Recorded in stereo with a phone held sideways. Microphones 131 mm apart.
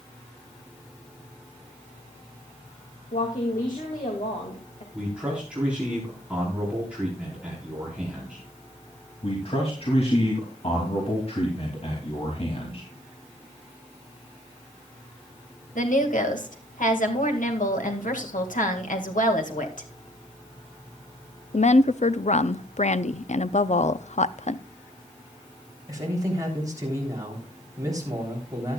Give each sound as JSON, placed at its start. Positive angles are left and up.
{"t": 3.1, "sound": "a woman speaking", "side_deg": 90, "distance_m": 2.0}
{"t": 4.9, "sound": "a man speaking", "side_deg": -10, "distance_m": 4.0}
{"t": 9.2, "sound": "a man speaking", "side_deg": 50, "distance_m": 2.5}
{"t": 15.8, "sound": "a woman speaking", "side_deg": 80, "distance_m": 1.9}
{"t": 21.5, "sound": "a woman speaking", "side_deg": 60, "distance_m": 0.5}
{"t": 25.9, "sound": "a man speaking", "side_deg": -25, "distance_m": 3.5}